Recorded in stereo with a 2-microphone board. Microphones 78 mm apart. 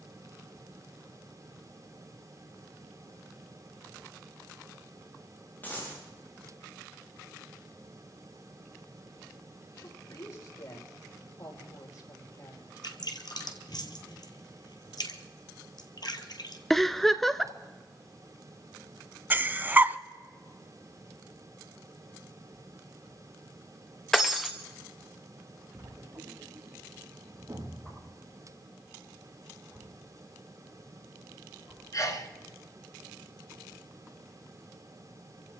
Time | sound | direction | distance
5.6 | a dropped coin | 25° left (ahead or behind) | 8.5 m
9.7 | a woman speaking | 60° left (ahead or behind) | 7 m
12.8 | dripping | 65° left (ahead or behind) | 1.6 m
16.7 | a giggle | 5° left (ahead or behind) | 0.5 m
19.3 | breathing | 25° right (ahead or behind) | 0.6 m
24.1 | breaking glass | 5° left (ahead or behind) | 1.4 m
25.8 | writing | 35° right (ahead or behind) | 6.5 m
27.9 | a whoosh | 15° left (ahead or behind) | 8 m
31.9 | a sneeze | 45° left (ahead or behind) | 1.9 m